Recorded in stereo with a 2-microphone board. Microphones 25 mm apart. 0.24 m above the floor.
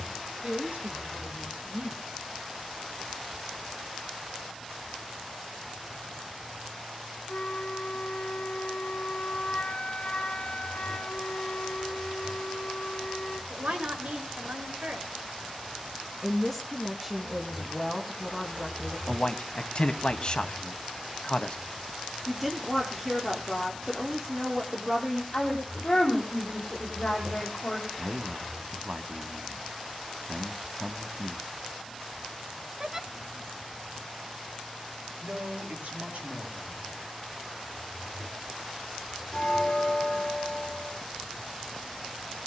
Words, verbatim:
Why not me among first? In this connection, it is well to put on record. A white actinic light shot at me. Caught us. You didn't want to hear about God, but only to know what the brother you... I was firmly convinced it was Ragnar Corp. Very well, replied the young man. Then come with me. No, it's much more.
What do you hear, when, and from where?
0.4 s a woman speaking: 70° right (ahead or behind), 3.5 m
7.3 s a flute: 60° left (ahead or behind), 1.6 m
13.5 s a woman speaking: 70° right (ahead or behind), 4 m
16.2 s a woman speaking: 5° left (ahead or behind), 2.5 m
19.1 s a man speaking: 40° left (ahead or behind), 1.6 m
22.3 s a woman speaking: 10° right (ahead or behind), 5 m
25.3 s a woman speaking: 35° left (ahead or behind), 8.5 m
28.0 s a man speaking: 30° right (ahead or behind), 2 m
32.8 s a giggle: 25° right (ahead or behind), 1.2 m
35.2 s a man speaking: 75° right (ahead or behind), 6 m
39.3 s a bell: 35° left (ahead or behind), 3 m